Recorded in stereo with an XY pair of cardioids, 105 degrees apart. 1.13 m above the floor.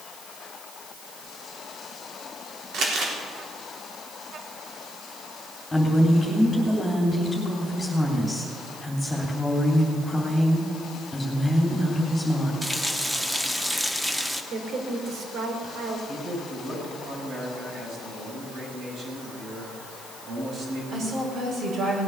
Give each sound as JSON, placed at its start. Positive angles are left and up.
{"t": 2.7, "sound": "crumpling", "azimuth_deg": -60, "distance_m": 4.0}
{"t": 5.7, "sound": "a woman speaking", "azimuth_deg": 15, "distance_m": 3.0}
{"t": 12.6, "sound": "a running tap", "azimuth_deg": -5, "distance_m": 1.3}
{"t": 14.5, "sound": "a woman speaking", "azimuth_deg": -60, "distance_m": 3.0}
{"t": 16.1, "sound": "a man speaking", "azimuth_deg": -60, "distance_m": 6.5}
{"t": 20.9, "sound": "a woman speaking", "azimuth_deg": -55, "distance_m": 6.0}